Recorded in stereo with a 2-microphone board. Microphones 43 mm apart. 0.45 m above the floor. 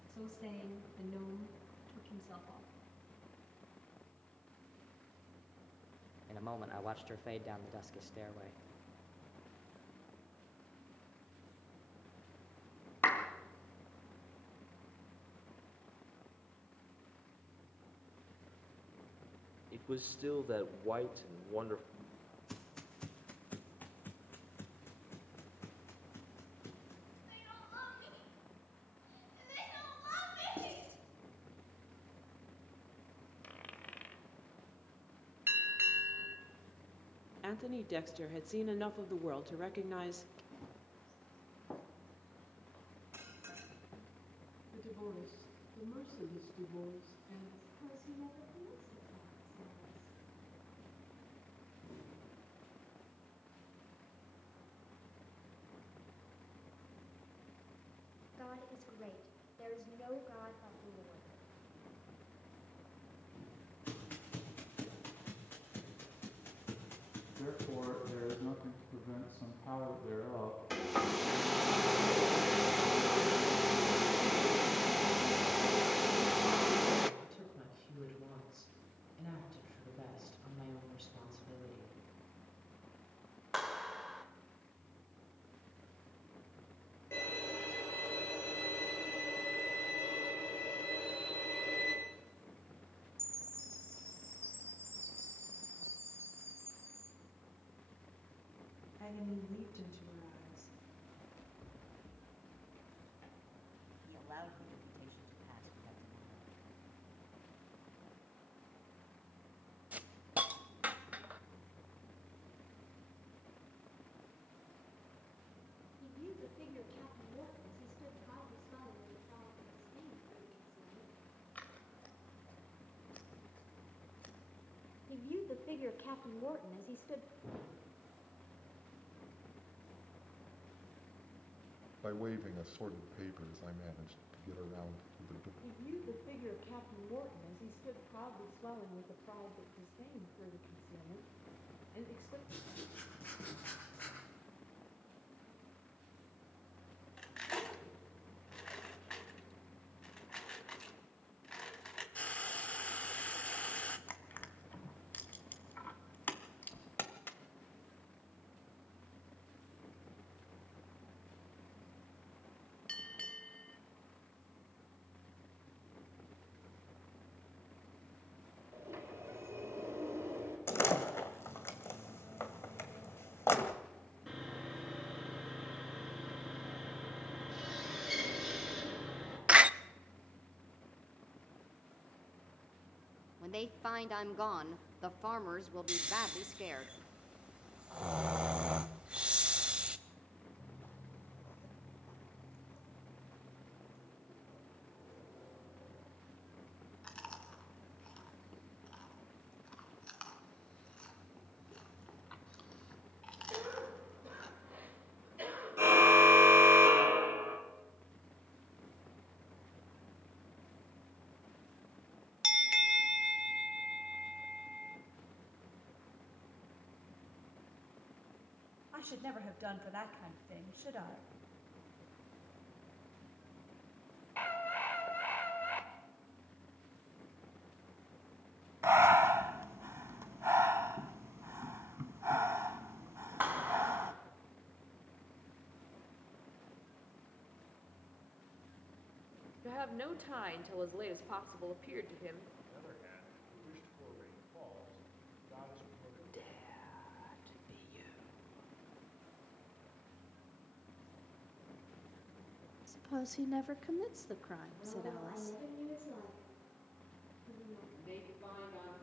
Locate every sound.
0.1 s a woman speaking: 20° left (ahead or behind), 4 m
6.3 s a man speaking: 5° right (ahead or behind), 0.9 m
13.0 s a clap: 55° left (ahead or behind), 2.5 m
19.7 s a man speaking: 40° right (ahead or behind), 1.0 m
21.9 s footsteps: 5° right (ahead or behind), 1.8 m; by 27.2 s 85° left, 3.5 m
27.3 s crying: 75° left (ahead or behind), 6 m
30.6 s writing: 50° right (ahead or behind), 3 m
33.4 s a dropped coin: 35° left (ahead or behind), 1.0 m
35.5 s a bell: 65° right (ahead or behind), 2.5 m
37.4 s a woman speaking: centre (ahead or behind), 1.2 m
40.5 s running footsteps: 5° left (ahead or behind), 1.9 m; by 44.1 s 55° left (ahead or behind), 3 m
43.1 s dishes clattering: 70° right (ahead or behind), 3 m
44.7 s a woman speaking: 35° left (ahead or behind), 5 m
47.6 s a woman speaking: 15° left (ahead or behind), 5 m
51.8 s an explosion: 70° left (ahead or behind), 5.5 m
58.4 s a woman speaking: 15° left (ahead or behind), 2.5 m
63.4 s footsteps: 45° left (ahead or behind), 6 m; by 68.4 s 65° left (ahead or behind), 8 m
67.4 s a man speaking: 45° left (ahead or behind), 3 m
70.7 s a hair dryer: centre (ahead or behind), 1.0 m
77.2 s a woman speaking: 15° left (ahead or behind), 10 m
83.5 s a clap: 5° right (ahead or behind), 1.8 m
87.1 s a violin: 75° left (ahead or behind), 7.5 m
93.2 s a chime: 70° right (ahead or behind), 3.5 m
99.0 s a woman speaking: 80° left, 5.5 m
101.2 s running footsteps: 80° left, 4.5 m; by 103.9 s 60° left (ahead or behind), 5.5 m
104.0 s a man speaking: 70° right (ahead or behind), 2.5 m
109.9 s a hiss: 35° right (ahead or behind), 1.0 m
116.0 s a woman speaking: 20° left (ahead or behind), 9.5 m
121.5 s scissors: 35° left (ahead or behind), 2.5 m
125.1 s a woman speaking: 50° left (ahead or behind), 1.6 m
127.4 s a thud: 15° left (ahead or behind), 4 m
132.0 s a man speaking: 25° right (ahead or behind), 1.9 m
135.6 s a woman speaking: 60° left (ahead or behind), 1.9 m
142.5 s writing: 45° left (ahead or behind), 6 m
147.2 s cutlery clinking: 15° left (ahead or behind), 1.8 m
152.2 s frying: 35° left (ahead or behind), 1.1 m
154.1 s crushing: 45° left (ahead or behind), 1.3 m
157.0 s crumpling: 55° left (ahead or behind), 1.2 m
162.9 s a bell: 25° left (ahead or behind), 0.6 m
168.7 s a sliding door: 85° right, 4.5 m
170.7 s a door slam: 70° left (ahead or behind), 1.6 m
174.3 s sawing: centre (ahead or behind), 5.5 m
179.5 s a door slam: 30° right (ahead or behind), 0.5 m
183.4 s a woman speaking: 15° right (ahead or behind), 0.7 m
185.9 s snoring: 25° right (ahead or behind), 0.8 m
190.6 s footsteps: 45° left (ahead or behind), 1.0 m; by 196.0 s 65° left (ahead or behind), 3.5 m
197.0 s chewing: 25° left (ahead or behind), 1.9 m
203.5 s a cough: 40° right (ahead or behind), 1.9 m
205.8 s a car horn: 80° right, 3 m
212.4 s a bell: 15° right (ahead or behind), 0.6 m
217.2 s a cupboard door: 35° left (ahead or behind), 6 m
218.9 s a woman speaking: 60° right (ahead or behind), 3 m
224.4 s a scream: 45° left (ahead or behind), 2 m
228.8 s breathing: 80° right, 1.0 m
233.4 s a clap: 45° right (ahead or behind), 3 m
239.6 s a woman speaking: 40° right (ahead or behind), 1.7 m
242.6 s a man speaking: 30° right (ahead or behind), 3 m
246.3 s whispering: 35° left (ahead or behind), 1.5 m
252.9 s a woman speaking: centre (ahead or behind), 0.8 m
254.8 s a woman speaking: 45° left (ahead or behind), 8.5 m
257.9 s a woman speaking: 45° left (ahead or behind), 10 m